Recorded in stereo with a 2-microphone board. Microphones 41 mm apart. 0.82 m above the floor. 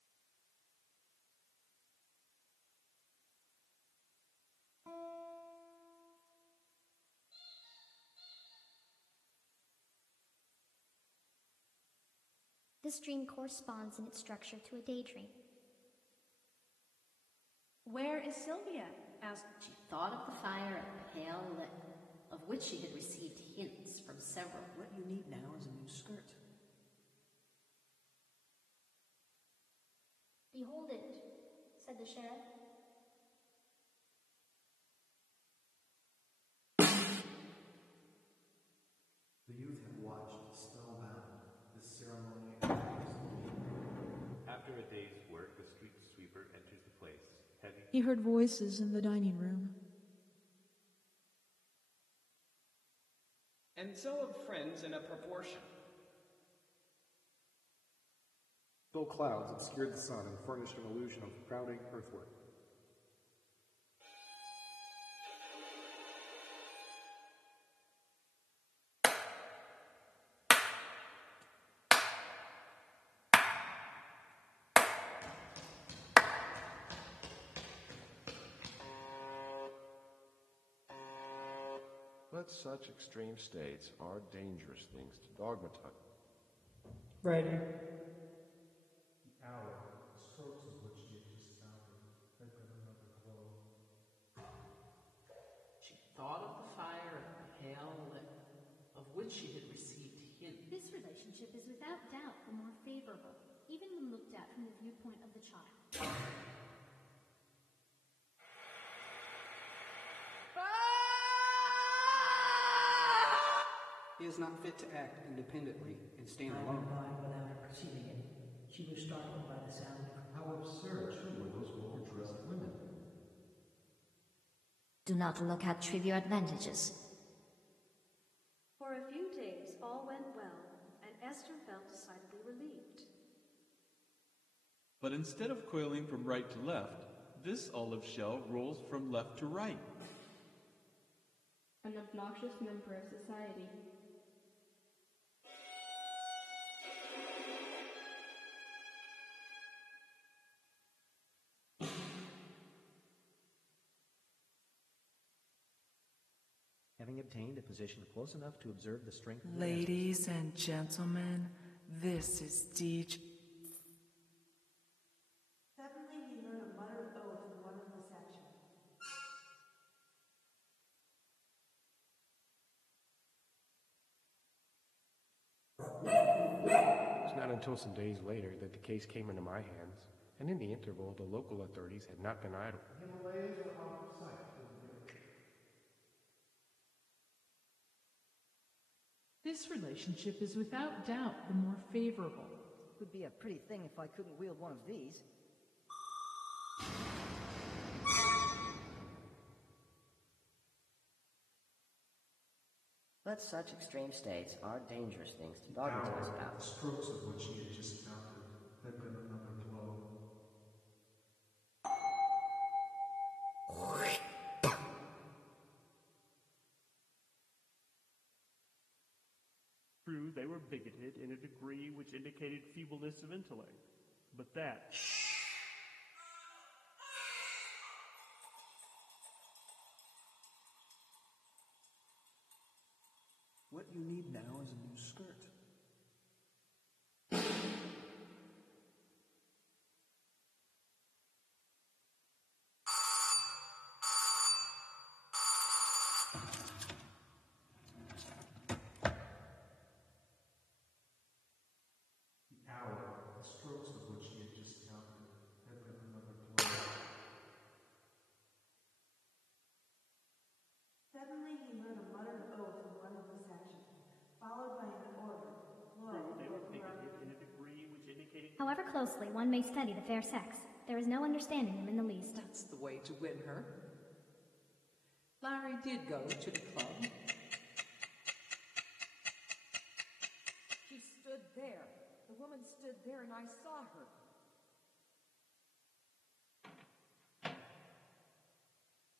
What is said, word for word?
This dream corresponds in its structure to a daydream. "Where is Sylvia?" asked. She thought of the fire at Pale Lick, of which she had received hints from several. "What you need now is a new skirt." "Behold it," said the sheriff. The youth had watched, spellbound, this ceremony. After a day's work, the street sweeper enters the place. Heavy. He heard voices in the dining room. "And so of friends in a proportion." Dull clouds obscured the sun and furnished an illusion of crowding earthwork. But such extreme states are dangerous things to dogmatize. Writing. The hour, the strokes of which she had just sounded, had been another glow. She thought of the fire at Pale Lick, of which she had received hints. This relationship is without doubt the more favorable, even when looked at from the viewpoint of the child. He is not fit to act independently and stand alone. Without her perceiving it, she was startled by the sound. How absurd, too, were those overdressed women. Do not look at trivial advantages. For a few days, all went well, and Esther felt decidedly relieved. But instead of coiling from right to left, this olive shell rolls from left to right. An obnoxious member of society. Having obtained a position close enough to observe the strength of the Ladies and gentlemen, this is D J. Suddenly he heard a muttered oath in one of the sections. It was not until some days later that the case came into my hands, and in the interval, the local authorities had not been idle. Himalayas are out of sight. This relationship is without doubt the more favorable. It would be a pretty thing if I couldn't wield one of these. But such extreme states are dangerous things to dogmatize about. The strokes of which he had just counted had been another blow. True, they were bigoted in a degree which indicated feebleness of intellect, but that... What you need now is a new skirt. Suddenly he heard a muttered oath in one of the sections, followed by an order. True, they were bigoted in a degree which indicated... However closely one may study the fair sex, there is no understanding them in the least. That's the way to win her. Larry did go to the club. She stood there. The woman stood there and I saw her.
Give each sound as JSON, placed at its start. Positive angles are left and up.
{"t": 4.9, "sound": "a guitar", "side_deg": -75, "distance_m": 3.0}
{"t": 7.3, "sound": "a squeak", "side_deg": -25, "distance_m": 8.0}
{"t": 12.8, "sound": "a woman speaking", "side_deg": -10, "distance_m": 0.9}
{"t": 17.9, "sound": "a woman speaking", "side_deg": 15, "distance_m": 1.4}
{"t": 19.6, "sound": "a woman speaking", "side_deg": -55, "distance_m": 2.0}
{"t": 24.8, "sound": "a man speaking", "side_deg": 5, "distance_m": 2.0}
{"t": 30.5, "sound": "a woman speaking", "side_deg": -30, "distance_m": 3.5}
{"t": 36.8, "sound": "a snare drum", "side_deg": -55, "distance_m": 0.6}
{"t": 39.5, "sound": "a man speaking", "side_deg": -65, "distance_m": 9.0}
{"t": 42.6, "sound": "a sliding door", "side_deg": 50, "distance_m": 1.4}
{"t": 44.5, "sound": "a man speaking", "side_deg": -70, "distance_m": 1.5}
{"t": 47.9, "sound": "a woman speaking", "side_deg": 15, "distance_m": 0.6}
{"t": 53.8, "sound": "a man speaking", "side_deg": -5, "distance_m": 1.8}
{"t": 58.9, "sound": "a man speaking", "side_deg": 75, "distance_m": 1.5}
{"t": 64.0, "sound": "a violin", "side_deg": -50, "distance_m": 3.5}
{"t": 69.0, "sound": "a clap", "side_deg": 5, "distance_m": 0.7}
{"t": 75.2, "sound": "footsteps", "side_deg": -60, "distance_m": 8.0}
{"t": 78.8, "sound": "a buzzer", "side_deg": 60, "distance_m": 1.1}
{"t": 82.3, "sound": "a man speaking", "side_deg": -40, "distance_m": 0.7}
{"t": 84.9, "sound": "writing", "side_deg": -35, "distance_m": 1.5}
{"t": 89.2, "sound": "a man speaking", "side_deg": -40, "distance_m": 4.0}
{"t": 94.4, "sound": "dishes clattering", "side_deg": -65, "distance_m": 9.0}
{"t": 95.8, "sound": "a woman speaking", "side_deg": -65, "distance_m": 3.0}
{"t": 100.7, "sound": "a woman speaking", "side_deg": 50, "distance_m": 1.5}
{"t": 105.9, "sound": "a splash", "side_deg": -40, "distance_m": 7.0}
{"t": 108.4, "sound": "frying", "side_deg": 50, "distance_m": 2.5}
{"t": 110.6, "sound": "a shout", "side_deg": -35, "distance_m": 0.7}
{"t": 114.2, "sound": "a man speaking", "side_deg": 10, "distance_m": 2.0}
{"t": 116.5, "sound": "a man speaking", "side_deg": -70, "distance_m": 8.5}
{"t": 120.3, "sound": "a man speaking", "side_deg": -35, "distance_m": 8.5}
{"t": 125.1, "sound": "a woman speaking", "side_deg": 15, "distance_m": 0.9}
{"t": 128.8, "sound": "a woman speaking", "side_deg": -10, "distance_m": 2.0}
{"t": 135.0, "sound": "a man speaking", "side_deg": 15, "distance_m": 0.9}
{"t": 140.0, "sound": "a snare drum", "side_deg": 80, "distance_m": 3.0}
{"t": 141.8, "sound": "a woman speaking", "side_deg": 45, "distance_m": 1.4}
{"t": 145.4, "sound": "a violin", "side_deg": 75, "distance_m": 6.0}
{"t": 147.9, "sound": "a violin", "side_deg": -15, "distance_m": 6.0}
{"t": 151.8, "sound": "a snare drum", "side_deg": 5, "distance_m": 5.0}
{"t": 157.0, "sound": "a man speaking", "side_deg": 30, "distance_m": 0.6}
{"t": 159.4, "sound": "a woman speaking", "side_deg": 15, "distance_m": 0.7}
{"t": 162.2, "sound": "writing", "side_deg": -15, "distance_m": 0.9}
{"t": 163.6, "sound": "a dropped coin", "side_deg": -35, "distance_m": 0.9}
{"t": 165.8, "sound": "a woman speaking", "side_deg": 0, "distance_m": 7.0}
{"t": 169.0, "sound": "a squeak", "side_deg": 15, "distance_m": 0.6}
{"t": 175.8, "sound": "a dog barking", "side_deg": -10, "distance_m": 4.0}
{"t": 177.2, "sound": "a man speaking", "side_deg": 0, "distance_m": 0.7}
{"t": 182.9, "sound": "a man speaking", "side_deg": -50, "distance_m": 5.0}
{"t": 185.1, "sound": "a finger snap", "side_deg": -15, "distance_m": 4.5}
{"t": 189.4, "sound": "a woman speaking", "side_deg": -20, "distance_m": 1.0}
{"t": 193.0, "sound": "a man speaking", "side_deg": 35, "distance_m": 0.7}
{"t": 195.9, "sound": "an explosion", "side_deg": -15, "distance_m": 4.5}
{"t": 198.0, "sound": "a squeak", "side_deg": 60, "distance_m": 0.6}
{"t": 203.2, "sound": "a man speaking", "side_deg": -45, "distance_m": 1.1}
{"t": 205.7, "sound": "a man speaking", "side_deg": 20, "distance_m": 8.0}
{"t": 211.8, "sound": "a bell", "side_deg": -65, "distance_m": 9.0}
{"t": 213.7, "sound": "throat clearing", "side_deg": 20, "distance_m": 0.8}
{"t": 220.1, "sound": "a man speaking", "side_deg": -45, "distance_m": 0.7}
{"t": 224.9, "sound": "a baby crying", "side_deg": -85, "distance_m": 7.5}
{"t": 228.1, "sound": "cutlery clinking", "side_deg": 65, "distance_m": 7.0}
{"t": 233.7, "sound": "a man speaking", "side_deg": 70, "distance_m": 1.2}
{"t": 237.3, "sound": "a snare drum", "side_deg": 30, "distance_m": 9.5}
{"t": 242.9, "sound": "a doorbell", "side_deg": 5, "distance_m": 3.0}
{"t": 246.3, "sound": "a drawer", "side_deg": 25, "distance_m": 0.6}
{"t": 252.5, "sound": "a man speaking", "side_deg": -45, "distance_m": 8.0}
{"t": 256.6, "sound": "breaking glass", "side_deg": -20, "distance_m": 3.0}
{"t": 261.1, "sound": "a woman speaking", "side_deg": 40, "distance_m": 8.5}
{"t": 266.1, "sound": "a man speaking", "side_deg": -45, "distance_m": 2.0}
{"t": 268.6, "sound": "a woman speaking", "side_deg": 30, "distance_m": 1.0}
{"t": 272.4, "sound": "a woman speaking", "side_deg": -5, "distance_m": 1.8}
{"t": 276.3, "sound": "ticking", "side_deg": 45, "distance_m": 0.8}
{"t": 280.9, "sound": "a woman speaking", "side_deg": 45, "distance_m": 1.5}
{"t": 286.6, "sound": "a microwave", "side_deg": 5, "distance_m": 0.9}